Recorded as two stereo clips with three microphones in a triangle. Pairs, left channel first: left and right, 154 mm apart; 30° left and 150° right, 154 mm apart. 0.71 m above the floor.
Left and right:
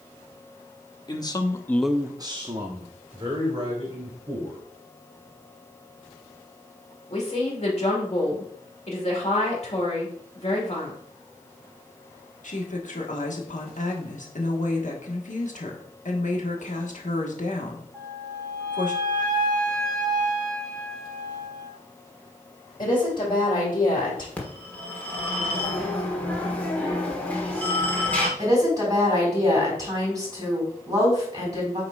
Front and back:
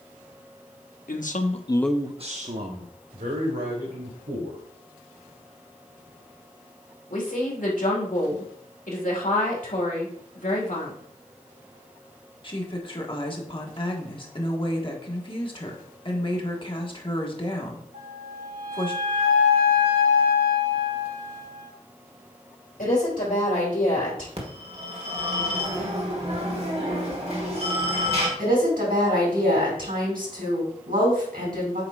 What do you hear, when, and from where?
1.1 s a man speaking: 30° left, 1.0 m; by 4.6 s 145° right, 3.5 m
7.1 s a woman speaking: 50° left, 2.5 m
12.4 s a woman speaking: 80° left, 1.4 m
17.9 s a flute: 155° right, 3 m
22.8 s a woman speaking: 35° left, 3.5 m
24.4 s a phone ringing: 170° left, 1.6 m
28.4 s a woman speaking: 155° right, 4 m